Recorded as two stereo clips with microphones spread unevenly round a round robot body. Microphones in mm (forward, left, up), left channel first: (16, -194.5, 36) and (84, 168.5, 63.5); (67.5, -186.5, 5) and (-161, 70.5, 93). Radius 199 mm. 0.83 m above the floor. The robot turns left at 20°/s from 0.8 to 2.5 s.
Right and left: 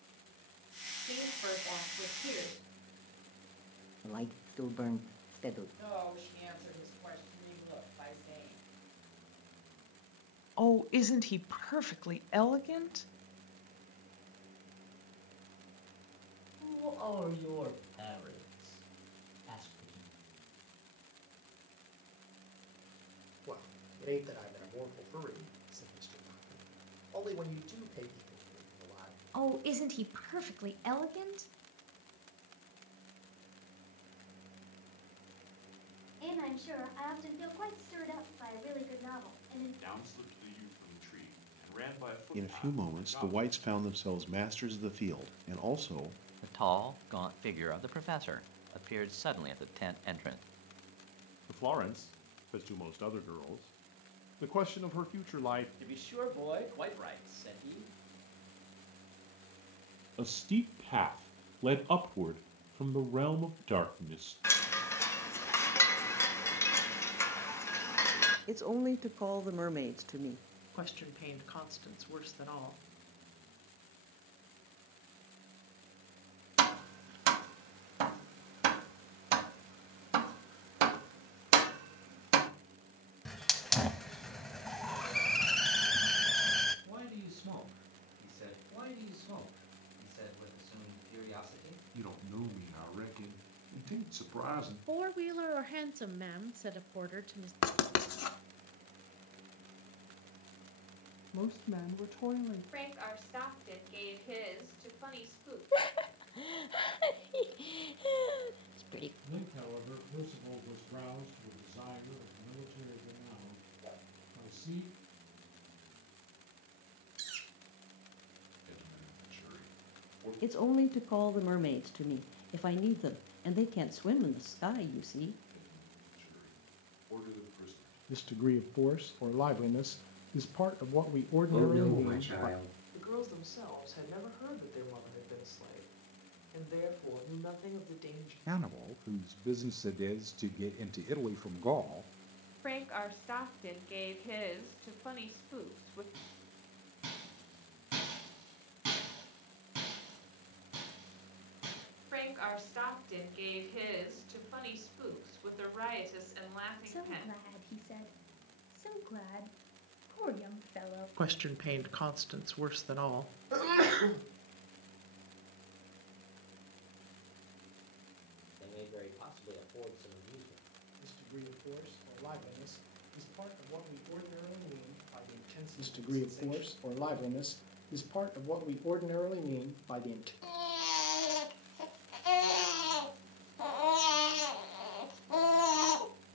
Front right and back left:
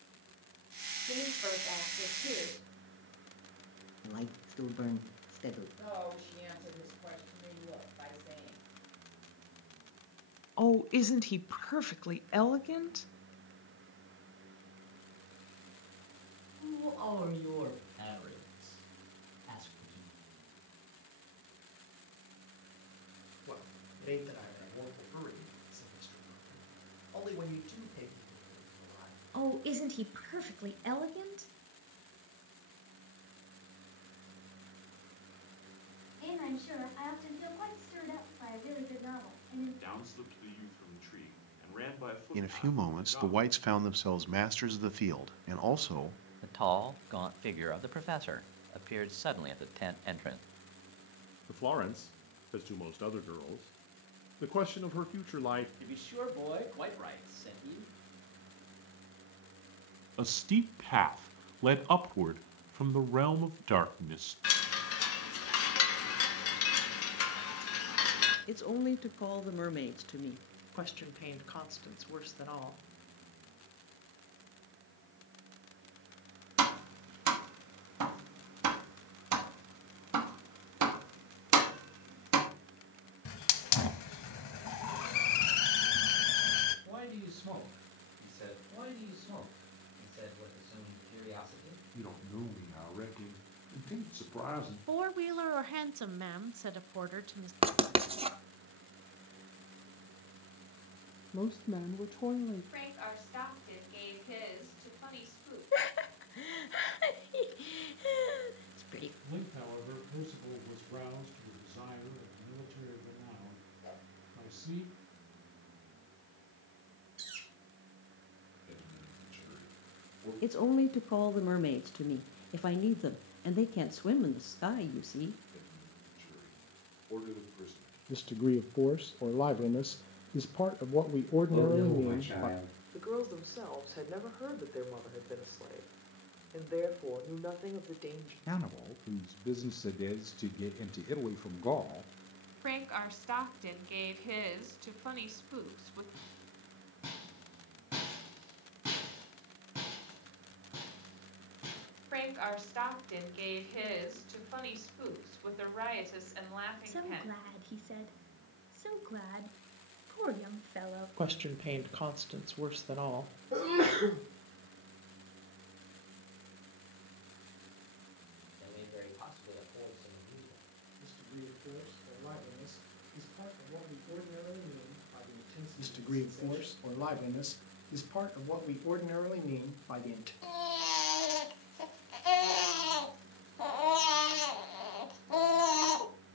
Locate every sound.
1.1 s a woman speaking: 50° left, 7.5 m; by 2.6 s 20° left, 7.5 m
4.0 s a man speaking: 20° right, 1.5 m
5.8 s a woman speaking: 45° left, 4.5 m
10.6 s a woman speaking: 80° right, 0.8 m
16.6 s a man speaking: 170° left, 4 m
23.5 s a man speaking: straight ahead, 3.5 m
29.3 s a woman speaking: 70° left, 1.1 m
36.2 s a woman speaking: 15° right, 7.5 m
39.8 s a man speaking: 85° right, 3.5 m
42.3 s a man speaking: 150° left, 0.6 m
46.4 s a man speaking: 110° left, 0.6 m
51.5 s a man speaking: 80° right, 0.7 m
55.8 s a man speaking: 95° left, 2 m
60.2 s a man speaking: 150° left, 0.6 m
64.4 s a chime: 20° right, 1.5 m
68.5 s a woman speaking: 5° right, 0.7 m
70.8 s a woman speaking: 65° right, 1.5 m
76.6 s tapping: 85° left, 1.3 m
83.2 s a hiss: 5° right, 0.8 m
86.8 s a man speaking: 135° left, 3.5 m
88.7 s a man speaking: 50° left, 5.5 m
91.9 s a man speaking: 30° left, 1.7 m
94.9 s a woman speaking: 135° left, 0.6 m
97.6 s writing: 160° right, 0.8 m
101.3 s a woman speaking: 120° right, 0.9 m
102.7 s a woman speaking: 10° right, 6 m
105.7 s laughter: 30° right, 0.9 m
109.2 s a man speaking: 150° left, 4 m
113.8 s a whoosh: 5° left, 3 m
117.2 s a bird: 80° left, 1.6 m
118.7 s a man speaking: 55° left, 4.5 m
120.4 s a woman speaking: 75° right, 0.7 m
125.5 s a man speaking: 120° right, 3.5 m
128.1 s a man speaking: 110° right, 0.7 m
131.5 s a man speaking: 25° left, 7.5 m
132.9 s a woman speaking: 140° right, 2.5 m
138.5 s a man speaking: straight ahead, 0.7 m
142.6 s a woman speaking: 175° left, 1.4 m
146.1 s a rattle: 45° left, 6.5 m
152.1 s a woman speaking: 135° left, 2.5 m
156.9 s a woman speaking: 165° right, 1.3 m
161.2 s a woman speaking: 50° left, 1.0 m
163.5 s a sneeze: 55° left, 1.8 m
168.6 s a man speaking: 25° right, 3.5 m
171.0 s a man speaking: 65° left, 3.5 m
175.8 s a man speaking: 25° right, 1.9 m
180.4 s a baby crying: 65° right, 1.9 m